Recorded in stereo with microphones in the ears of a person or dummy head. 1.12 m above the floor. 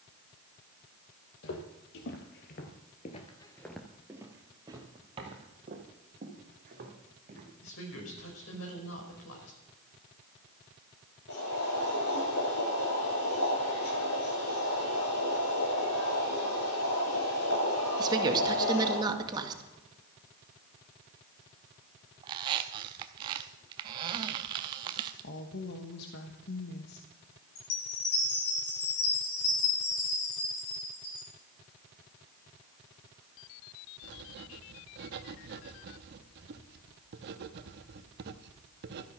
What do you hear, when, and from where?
1.4 s footsteps: 60° left (ahead or behind), 2 m; by 7.5 s 45° right (ahead or behind), 4.5 m
7.6 s a woman speaking: 80° left, 5.5 m
11.3 s boiling: 85° left, 8 m
18.0 s a woman speaking: 25° right (ahead or behind), 1.9 m
22.2 s a squeak: 25° right (ahead or behind), 0.6 m
25.2 s a woman speaking: 55° left (ahead or behind), 1.2 m
27.6 s a chime: 75° left (ahead or behind), 8 m
34.0 s writing: 60° right (ahead or behind), 0.9 m